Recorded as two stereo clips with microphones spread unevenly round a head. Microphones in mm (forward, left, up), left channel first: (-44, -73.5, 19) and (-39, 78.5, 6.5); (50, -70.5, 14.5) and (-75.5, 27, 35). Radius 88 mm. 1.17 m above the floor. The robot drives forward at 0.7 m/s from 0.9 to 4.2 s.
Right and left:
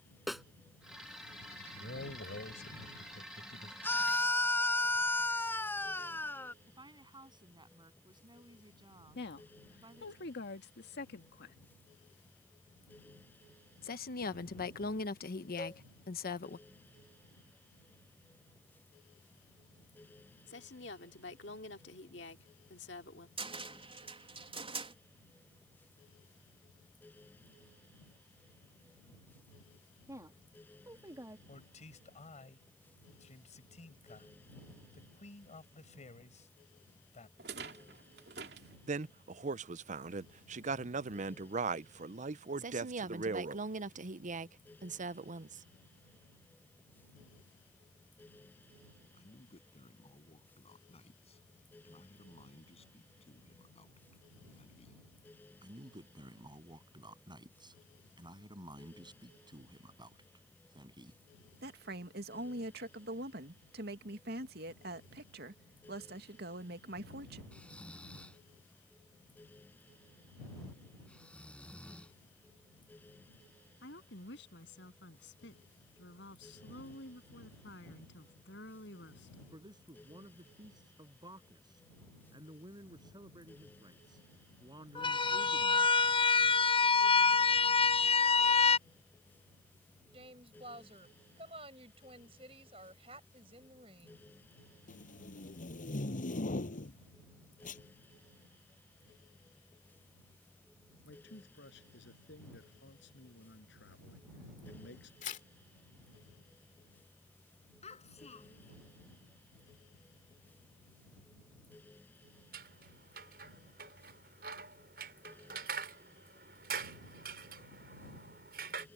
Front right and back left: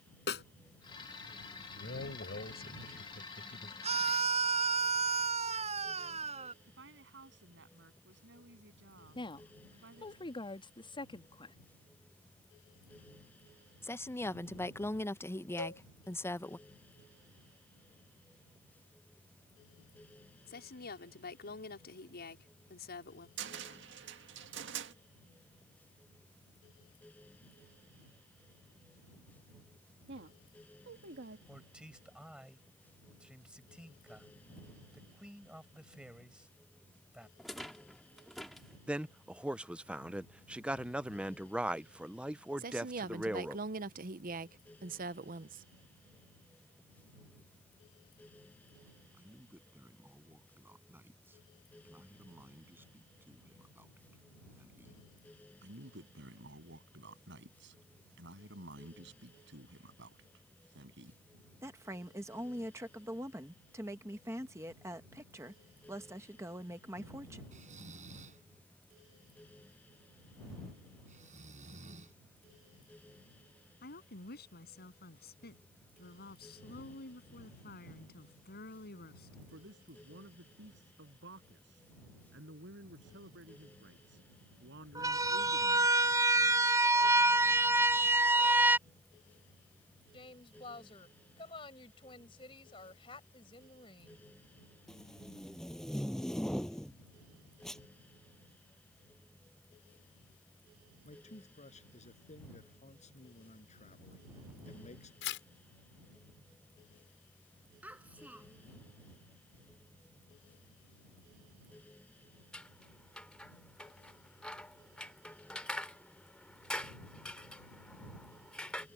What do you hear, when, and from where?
0.3 s a snare drum: straight ahead
1.8 s a man speaking: 60° right; by 3.7 s 70° right
3.8 s a scream: 170° right
6.6 s a woman speaking: 150° left
9.2 s a woman speaking: 95° right
13.8 s a woman speaking: 110° right
15.6 s a cowbell: 25° right
20.5 s a woman speaking: 60° right
23.4 s a cupboard door: 140° left
30.1 s a woman speaking: 160° left
31.5 s a man speaking: 135° right
37.4 s a rattle: 55° left
38.9 s a man speaking: 55° left
42.6 s a woman speaking: 110° left
49.1 s a man speaking: 140° right
55.6 s a man speaking: 150° left
61.6 s a woman speaking: 65° left
67.5 s snoring: 175° right
73.8 s a woman speaking: 65° right
79.5 s a man speaking: 150° left
85.0 s a siren: 150° right; by 88.8 s 140° right
90.1 s a woman speaking: 25° left
94.9 s tape being pulled: 125° right
101.0 s a man speaking: 85° right
105.2 s tearing paper: 40° right
107.8 s a child speaking: 140° right
112.5 s scissors: 50° left